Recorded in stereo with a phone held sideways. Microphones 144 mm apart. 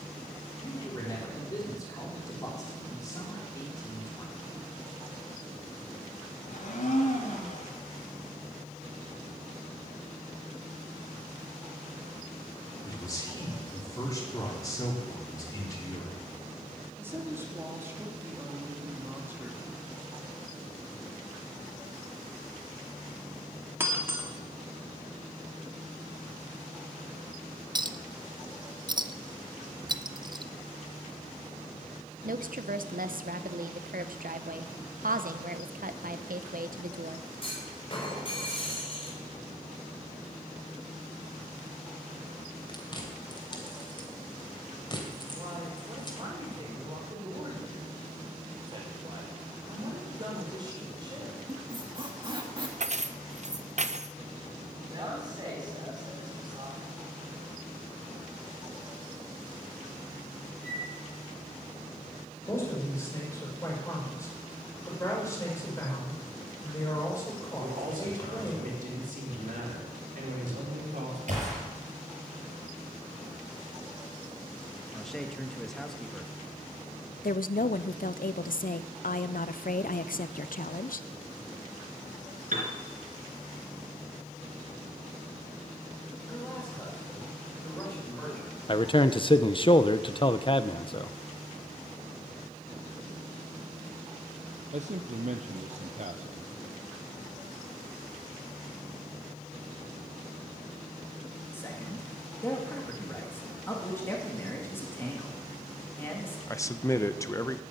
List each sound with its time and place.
0.6 s a man speaking: 25° left (ahead or behind), 3.5 m
6.5 s a blender: 65° left (ahead or behind), 3.5 m
12.8 s a man speaking: 25° left (ahead or behind), 4.5 m
17.0 s a man speaking: 15° right (ahead or behind), 2.5 m
23.8 s breaking glass: 15° right (ahead or behind), 2.0 m
27.8 s a clink: 30° right (ahead or behind), 0.5 m
32.2 s a woman speaking: 75° right (ahead or behind), 0.8 m
37.4 s a clunk: 35° left (ahead or behind), 5 m
42.7 s chewing: 35° left (ahead or behind), 3 m
45.3 s a man speaking: 30° right (ahead or behind), 6 m
51.5 s a squeak: 35° right (ahead or behind), 1.7 m
52.8 s keys jangling: 55° right (ahead or behind), 0.6 m
54.8 s a woman speaking: 30° right (ahead or behind), 5.5 m
60.6 s a flute: 60° right (ahead or behind), 7 m
62.5 s a man speaking: 20° left (ahead or behind), 6.5 m
67.5 s a man speaking: 70° right (ahead or behind), 4.5 m
71.3 s a gunshot: 55° right (ahead or behind), 8 m
74.9 s a man speaking: 5° left (ahead or behind), 1.5 m
77.2 s a woman speaking: 75° left (ahead or behind), 0.5 m
82.5 s a piano: 65° right (ahead or behind), 3 m
86.3 s a man speaking: 10° left (ahead or behind), 6 m
88.7 s a man speaking: 35° left (ahead or behind), 0.7 m
94.7 s a man speaking: 50° right (ahead or behind), 0.7 m
101.5 s a man speaking: 15° left (ahead or behind), 3 m
106.5 s a man speaking: 20° left (ahead or behind), 0.8 m